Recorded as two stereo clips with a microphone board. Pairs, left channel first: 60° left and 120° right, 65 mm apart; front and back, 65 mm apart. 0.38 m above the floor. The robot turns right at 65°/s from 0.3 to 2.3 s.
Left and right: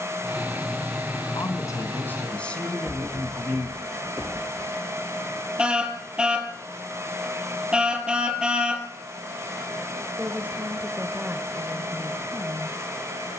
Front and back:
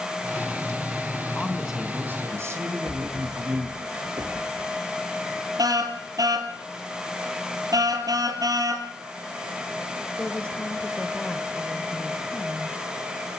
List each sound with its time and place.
1.3 s a man speaking: 70° left, 4.5 m; by 3.8 s 135° left, 4.5 m
2.9 s a thud: 155° left, 5 m
5.6 s a car horn: 165° left, 3.5 m
10.2 s a woman speaking: 65° right, 1.2 m